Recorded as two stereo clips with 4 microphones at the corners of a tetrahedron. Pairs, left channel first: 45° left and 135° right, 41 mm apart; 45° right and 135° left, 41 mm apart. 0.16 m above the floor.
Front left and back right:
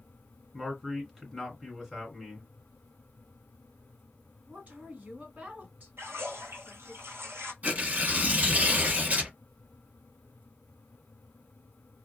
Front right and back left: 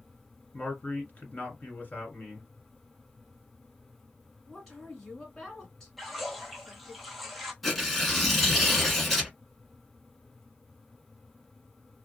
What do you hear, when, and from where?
0.5 s a man speaking: 60° right, 1.6 m
4.5 s a woman speaking: 110° right, 2 m
6.0 s a splash: 135° right, 0.9 m
7.6 s tearing paper: 130° right, 1.0 m